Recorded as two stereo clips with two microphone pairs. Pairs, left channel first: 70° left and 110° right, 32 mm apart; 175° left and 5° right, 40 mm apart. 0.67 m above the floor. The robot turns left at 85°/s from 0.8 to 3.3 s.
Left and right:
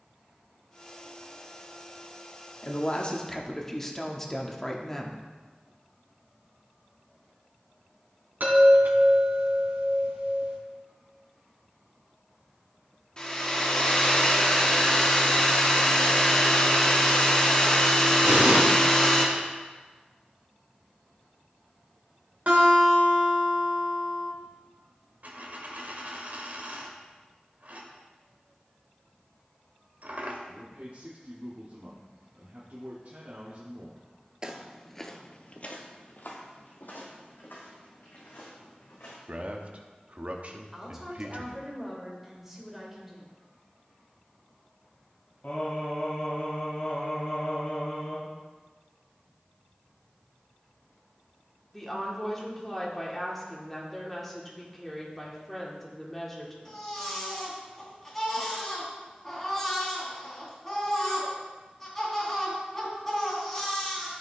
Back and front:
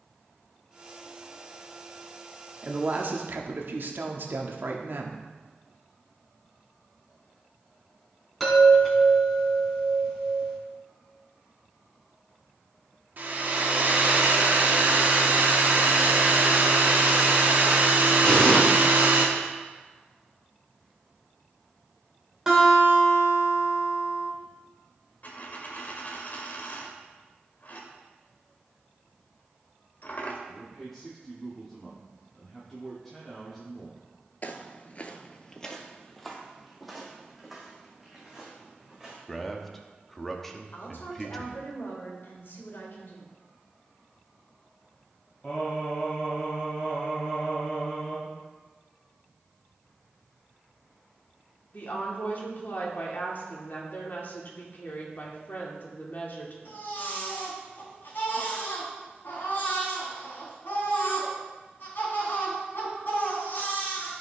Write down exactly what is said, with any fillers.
And the lasses peppered a few stones down to frighten them. Paid sixty rubles a month and have to work ten hours and more. Graft, corruption, I'll and talk patronage. to Albert and Robert and see what I can do. Uh... The envoys replied by asking that their message be carried by friends of the measure to them.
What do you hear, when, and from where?
2.6 s a woman speaking: 50° left, 1.1 m; by 5.2 s 5° right, 1.1 m
8.4 s a chime: 95° right, 3.5 m
13.2 s a hair dryer: 10° left, 1.5 m
18.2 s an explosion: 115° right, 3.5 m
22.5 s a guitar: 85° right, 3 m
25.2 s a dropped coin: 145° right, 1.4 m
30.5 s a man speaking: 100° right, 1.4 m
34.4 s footsteps: 165° right, 0.9 m; by 39.2 s 80° left, 4 m
39.3 s a man speaking: 105° right, 1.0 m
40.7 s a woman speaking: 170° left, 2.5 m
45.4 s singing: 110° left, 3.5 m
51.7 s a woman speaking: 150° left, 2 m
56.6 s a baby crying: 145° left, 3 m